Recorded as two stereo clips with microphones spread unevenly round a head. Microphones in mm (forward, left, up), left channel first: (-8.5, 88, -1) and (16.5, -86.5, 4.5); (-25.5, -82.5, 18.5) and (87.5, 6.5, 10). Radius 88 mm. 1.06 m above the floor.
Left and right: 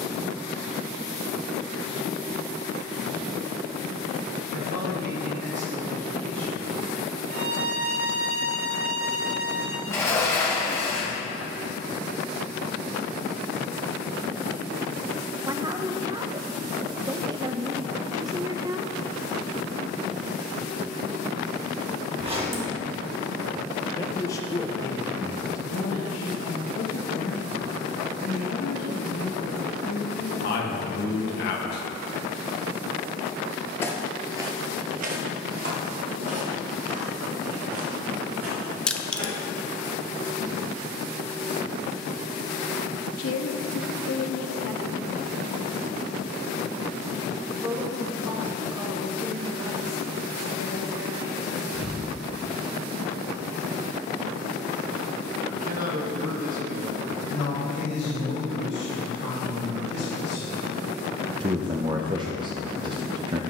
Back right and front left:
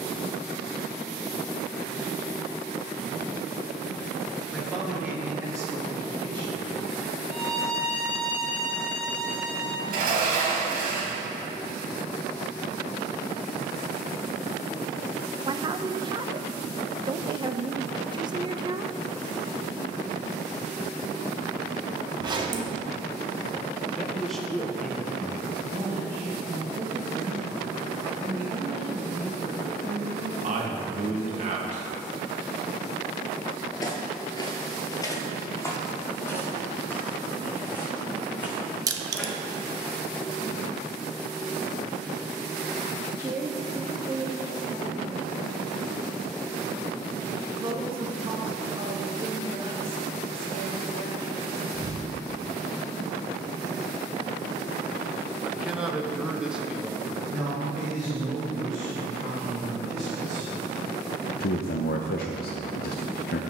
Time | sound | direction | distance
4.5 | a man speaking | 55° right | 1.6 m
7.3 | a violin | 100° right | 1.9 m
9.9 | a sliding door | 20° left | 3 m
15.4 | a woman speaking | 15° right | 0.6 m
22.2 | a zipper | 20° right | 1.4 m
24.0 | a man speaking | 125° left | 0.8 m
25.7 | a woman speaking | 95° left | 1.5 m
30.4 | a man speaking | 80° left | 1.5 m
33.8 | footsteps | 170° left | 1.2 m
38.9 | crushing | 15° left | 0.6 m
43.2 | a woman speaking | 110° left | 1.1 m
47.5 | a man speaking | 10° right | 2.5 m
51.7 | a thud | straight ahead | 1.1 m
55.4 | a man speaking | 45° right | 1.0 m
57.3 | a man speaking | 90° left | 3 m
61.4 | a man speaking | 145° right | 0.6 m